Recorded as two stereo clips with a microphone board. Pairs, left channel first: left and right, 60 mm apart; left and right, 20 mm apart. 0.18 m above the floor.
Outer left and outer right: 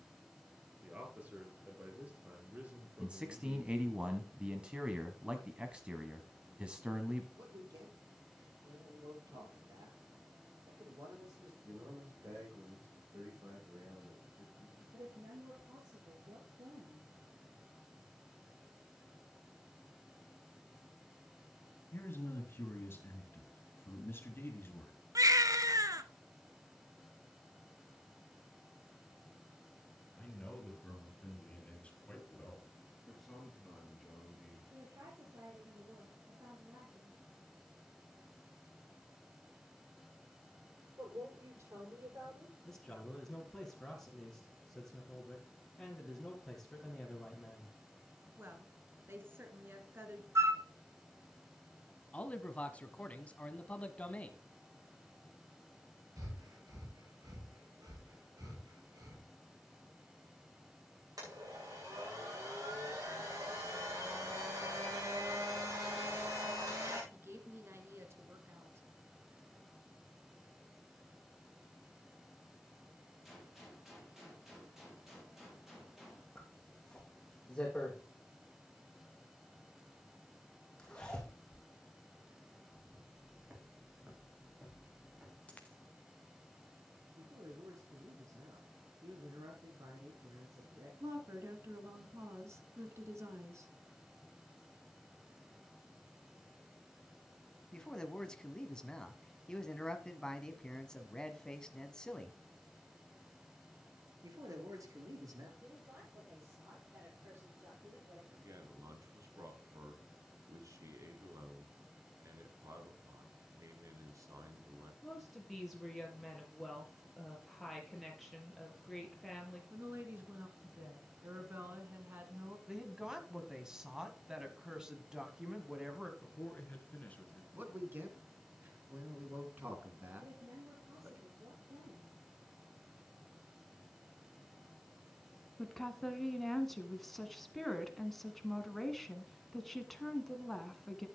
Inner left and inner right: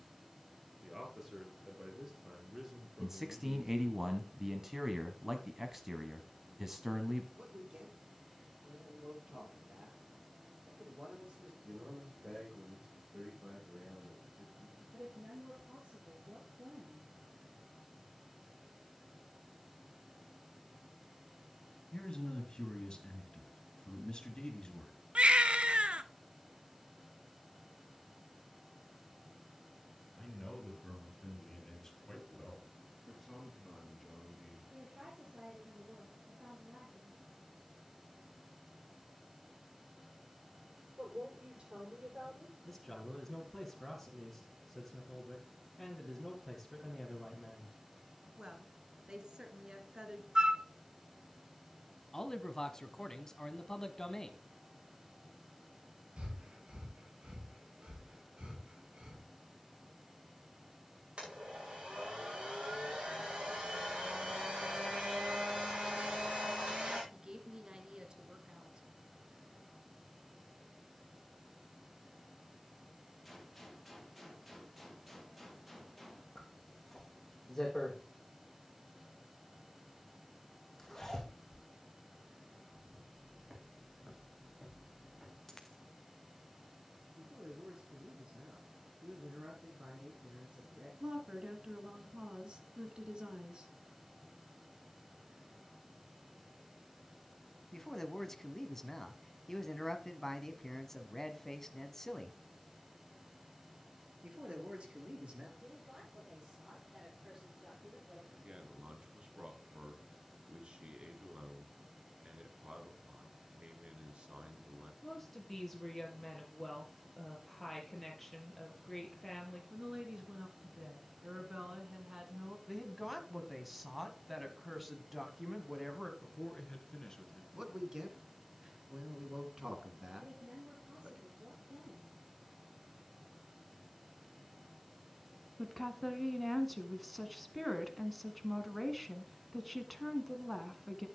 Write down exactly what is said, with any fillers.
The officers had by this time risen from... In sixteen eighty-one, the interior, like the exterior, is sternly... What we get? We'll talk about that. One of us is the enormous bag with thirty-five grand. But if none were possible, what then? Here is another curious anecdote from Mister Davies' work. I know the Burma-Findlay eggs quite well. For some time, John D. The attractive diet in the world, I found lacking. But won't you tell me about it? This jungle is no place for us, at least, said Smith Oldrick, and it is no place for any other white man. Well, they certainly have feathered... All LibriVox recordings are in the public domain. He gave me an idea to work out. Zipper. Before his words could leave his mouth, he was interrupted by the appearance of Dick. Lawford, after a long pause, lifted his eyes. Before the words could leave his mouth, he was interrupted by the appearance of red-faced Ned Silly. Before the words could leave his mouth... It is likely, they thought, that a person's document would... Again, lunch was brought for, which she ate alone, and at five o'clock came in and signed the letter. Most of these were young men of wealth, of high connection, of great family. When the ladies went up to bed, Arabella had had no... They had got what they sought, that accursed document, whatever... Before it had finished with him. What we get? Well, we won't talk of that. If none were possible, what then? But Catherine answered with such spirit and such moderation that she turned the laugh against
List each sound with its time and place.
0.8 s a man speaking: 25° right (ahead or behind), 3 m
3.0 s a man speaking: 15° right (ahead or behind), 1.1 m
7.3 s a man speaking: 75° right (ahead or behind), 6 m
11.6 s a man speaking: 45° right (ahead or behind), 8.5 m
14.9 s a woman speaking: 70° right (ahead or behind), 4.5 m
21.9 s a man speaking: 40° left (ahead or behind), 3 m
25.1 s a baby crying: 65° right (ahead or behind), 0.8 m
30.2 s a man speaking: 20° left (ahead or behind), 5 m
33.1 s a man speaking: centre (ahead or behind), 3 m
34.7 s a woman speaking: 55° right (ahead or behind), 3.5 m
41.0 s a woman speaking: 60° right (ahead or behind), 6.5 m
42.6 s a man speaking: 5° left (ahead or behind), 2.5 m
48.4 s a woman speaking: 40° right (ahead or behind), 2 m
50.4 s a flute: 50° right (ahead or behind), 0.8 m
52.1 s a man speaking: 25° left (ahead or behind), 1.1 m
56.2 s breathing: 75° right (ahead or behind), 4 m
61.2 s a blender: 80° right, 5.5 m
67.1 s a woman speaking: 45° right (ahead or behind), 2.0 m
73.2 s a gunshot: 5° right (ahead or behind), 5 m
76.3 s a zipper: 15° left (ahead or behind), 3.5 m
82.7 s footsteps: 40° right (ahead or behind), 4 m; by 85.4 s 20° right (ahead or behind), 6 m
85.5 s a dropped coin: 20° left (ahead or behind), 1.4 m
87.2 s a man speaking: 60° right (ahead or behind), 2 m
91.0 s a woman speaking: 50° right (ahead or behind), 2 m
97.7 s a man speaking: 15° left (ahead or behind), 1.2 m
104.2 s a man speaking: 65° right (ahead or behind), 4 m
105.6 s a woman speaking: 40° right (ahead or behind), 6.5 m
108.3 s a man speaking: 55° right (ahead or behind), 2 m
115.0 s a woman speaking: centre (ahead or behind), 4 m
119.7 s a woman speaking: 35° right (ahead or behind), 2.5 m
122.7 s a woman speaking: 10° right (ahead or behind), 1.6 m
126.2 s a man speaking: 25° left (ahead or behind), 2.5 m
127.5 s a man speaking: 30° right (ahead or behind), 2.5 m
130.2 s a woman speaking: 60° right (ahead or behind), 4 m
135.6 s a woman speaking: 5° left (ahead or behind), 1.4 m